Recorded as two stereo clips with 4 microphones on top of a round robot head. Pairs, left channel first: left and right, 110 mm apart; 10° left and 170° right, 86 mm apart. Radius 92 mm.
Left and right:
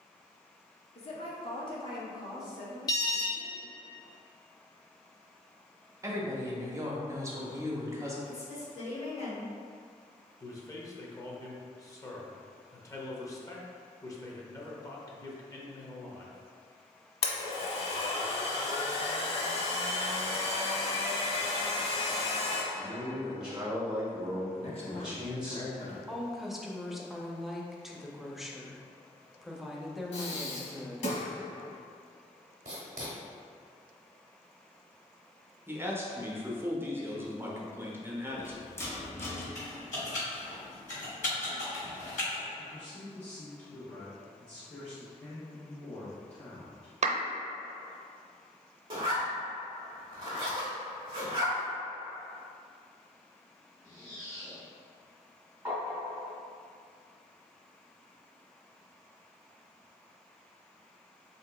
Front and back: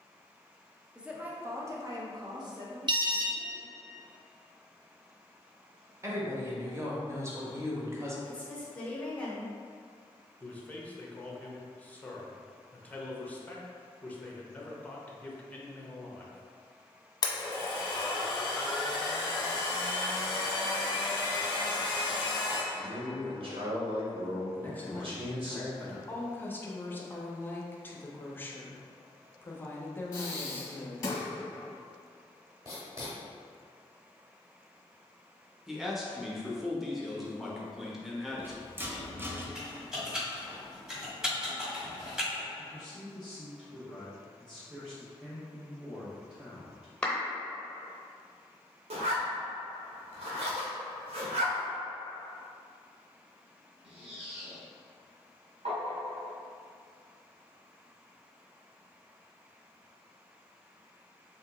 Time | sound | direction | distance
0.9 | a woman speaking | 105° left | 0.9 m
2.9 | an alarm | 150° left | 0.9 m
6.0 | a woman speaking | 135° right | 1.0 m
8.2 | a woman speaking | 85° left | 1.7 m
10.4 | a man speaking | 65° left | 0.9 m
17.2 | a blender | 55° left | 1.0 m
22.7 | a man speaking | 175° right | 1.4 m
24.6 | a man speaking | 75° left | 1.1 m
26.1 | a woman speaking | 5° right | 0.7 m
30.1 | breathing | 65° left | 1.3 m
32.6 | writing | 105° right | 0.8 m
35.7 | a man speaking | 90° right | 0.9 m
38.2 | a rattle | 140° left | 0.8 m
39.5 | typing on a keyboard | 105° left | 1.9 m
42.6 | a man speaking | 110° left | 1.3 m
47.0 | a clap | 70° right | 0.7 m
48.9 | a zipper | 145° right | 0.7 m
53.8 | a squeak | 170° right | 1.8 m
55.6 | tapping | 175° right | 1.7 m